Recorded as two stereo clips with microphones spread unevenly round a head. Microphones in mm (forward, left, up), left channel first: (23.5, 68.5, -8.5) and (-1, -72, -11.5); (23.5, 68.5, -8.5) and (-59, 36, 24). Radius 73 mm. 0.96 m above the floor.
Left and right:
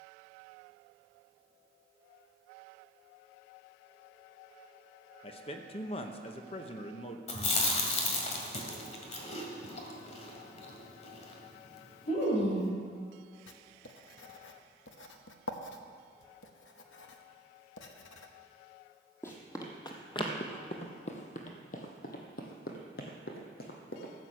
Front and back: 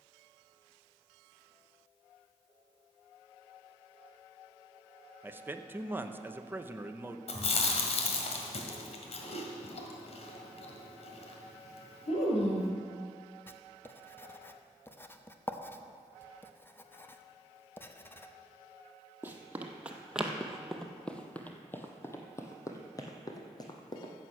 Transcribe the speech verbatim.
I spent two months as a prisoner in Moat.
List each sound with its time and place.
5.2 s a man speaking: 120° left, 0.9 m
7.3 s chewing: 35° left, 2.0 m
13.5 s writing: 85° left, 0.9 m
19.2 s running footsteps: 150° left, 1.8 m; by 24.1 s 70° left, 2.5 m